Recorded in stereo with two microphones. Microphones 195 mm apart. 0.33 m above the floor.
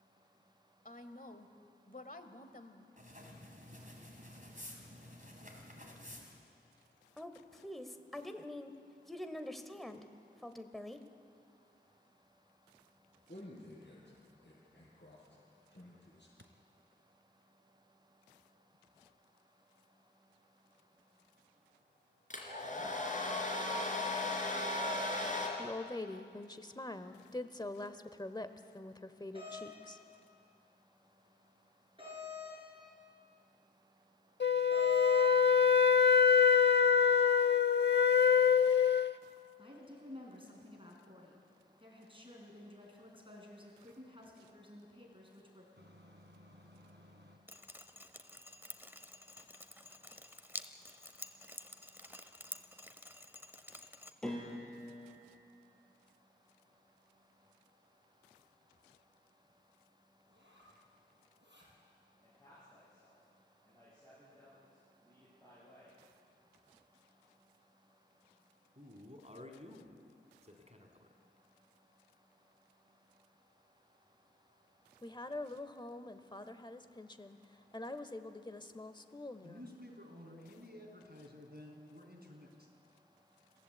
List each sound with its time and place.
0.8 s a woman speaking: 45° left (ahead or behind), 1.3 m
3.0 s writing: 45° right (ahead or behind), 3 m
7.2 s a woman speaking: centre (ahead or behind), 1.2 m
13.3 s a man speaking: 65° left (ahead or behind), 6.5 m
16.4 s a thud: 80° right, 1.5 m
22.3 s a hair dryer: 40° left (ahead or behind), 3 m
25.6 s a woman speaking: 20° left (ahead or behind), 0.9 m
29.3 s a doorbell: 25° right (ahead or behind), 8 m
34.4 s a flute: 60° left (ahead or behind), 0.5 m
39.6 s a woman speaking: 25° right (ahead or behind), 3.5 m
45.8 s a microwave: 70° right (ahead or behind), 2.5 m
47.5 s dripping: 10° right (ahead or behind), 0.8 m
54.2 s a piano: 5° left (ahead or behind), 3.5 m
60.3 s a zipper: 65° right (ahead or behind), 5.5 m
62.2 s a man speaking: 15° left (ahead or behind), 9.5 m
68.8 s a man speaking: 35° right (ahead or behind), 2 m
75.0 s a woman speaking: 25° left (ahead or behind), 0.9 m
79.4 s a man speaking: 55° right (ahead or behind), 4 m